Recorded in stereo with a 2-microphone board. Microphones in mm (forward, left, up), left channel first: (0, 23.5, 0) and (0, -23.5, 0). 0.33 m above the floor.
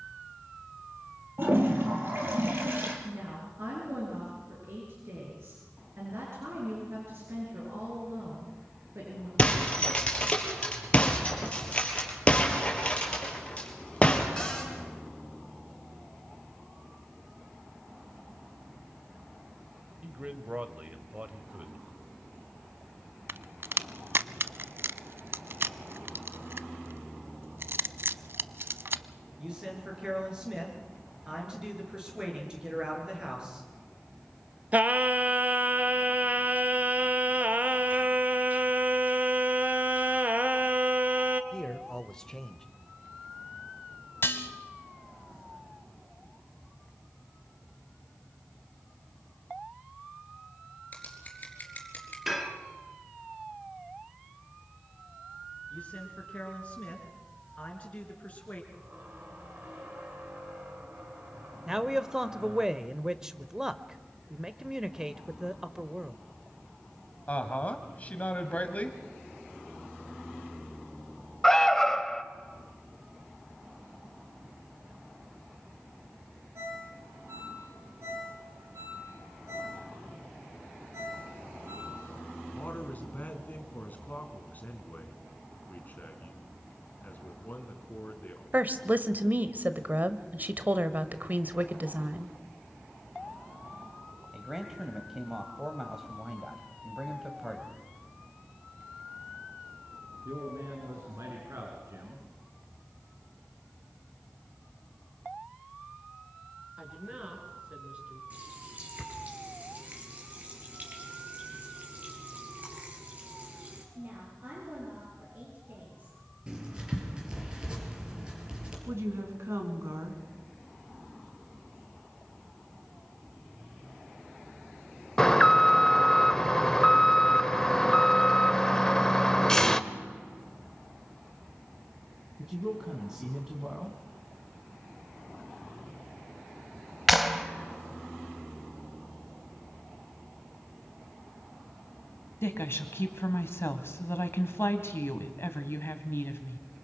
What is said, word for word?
Now, I'm going off for eight days, and that time you'll have to spend here all alone, but you won't have to worry. He grinned broadly and thought he couldn't. You sent for Carolyn Smith. I'm to do the persuading to get her out of the house. Here, all was changed. You sent for Carolyn Smith. I'm to do the persuading. Now we have thought of a way in which, with luck, we may communicate with the upper world. Uh-huh. She nodded brightly. Water is a bad thing for his clockworks anyway, agreed Shaggy. As with one accord they all... First, listen to me, said the grub, and she told her about the Queen's wicked design. A grand tournament came off four miles from Wyandotte, and Brigham took part in it. The old man was mighty proud of Jim. I do not, said Mister Now, I'm going off for eight days. Would you have come, Guard? But you will come and see him tomorrow? Dick I shall keep for myself, so that I can fly to you if ever you have need of me.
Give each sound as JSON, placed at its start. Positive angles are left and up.
{"t": 1.4, "sound": "a toilet flushing", "side_deg": -50, "distance_m": 4.0}
{"t": 3.0, "sound": "a woman speaking", "side_deg": -55, "distance_m": 7.0}
{"t": 9.4, "sound": "breaking glass", "side_deg": 25, "distance_m": 4.0}
{"t": 14.4, "sound": "a cupboard door", "side_deg": 20, "distance_m": 4.0}
{"t": 20.0, "sound": "a man speaking", "side_deg": -30, "distance_m": 1.4}
{"t": 23.3, "sound": "a crack", "side_deg": -55, "distance_m": 0.5}
{"t": 29.4, "sound": "a man speaking", "side_deg": -15, "distance_m": 6.5}
{"t": 34.7, "sound": "singing", "side_deg": -35, "distance_m": 0.8}
{"t": 41.5, "sound": "a man speaking", "side_deg": 15, "distance_m": 1.0}
{"t": 44.2, "sound": "dishes clattering", "side_deg": 55, "distance_m": 1.5}
{"t": 50.9, "sound": "scissors", "side_deg": 35, "distance_m": 4.5}
{"t": 52.3, "sound": "dishes clattering", "side_deg": -5, "distance_m": 2.5}
{"t": 55.7, "sound": "a man speaking", "side_deg": 25, "distance_m": 4.5}
{"t": 58.7, "sound": "a squeak", "side_deg": -50, "distance_m": 8.5}
{"t": 61.7, "sound": "a man speaking", "side_deg": -15, "distance_m": 0.9}
{"t": 67.3, "sound": "a woman speaking", "side_deg": 30, "distance_m": 1.9}
{"t": 71.4, "sound": "an alarm", "side_deg": 10, "distance_m": 1.0}
{"t": 76.5, "sound": "a ringtone", "side_deg": -80, "distance_m": 9.0}
{"t": 82.5, "sound": "a man speaking", "side_deg": 40, "distance_m": 3.0}
{"t": 88.5, "sound": "a woman speaking", "side_deg": -40, "distance_m": 1.1}
{"t": 94.3, "sound": "a man speaking", "side_deg": -5, "distance_m": 1.8}
{"t": 100.2, "sound": "a man speaking", "side_deg": -75, "distance_m": 4.0}
{"t": 106.8, "sound": "a woman speaking", "side_deg": -25, "distance_m": 5.0}
{"t": 108.3, "sound": "a running tap", "side_deg": -35, "distance_m": 4.5}
{"t": 114.0, "sound": "a woman speaking", "side_deg": -40, "distance_m": 8.0}
{"t": 116.5, "sound": "writing", "side_deg": -20, "distance_m": 5.5}
{"t": 118.9, "sound": "a woman speaking", "side_deg": -70, "distance_m": 4.0}
{"t": 125.2, "sound": "an alarm", "side_deg": 15, "distance_m": 0.8}
{"t": 132.4, "sound": "a man speaking", "side_deg": -15, "distance_m": 2.5}
{"t": 137.1, "sound": "a clap", "side_deg": -5, "distance_m": 1.5}
{"t": 142.4, "sound": "a woman speaking", "side_deg": 60, "distance_m": 1.9}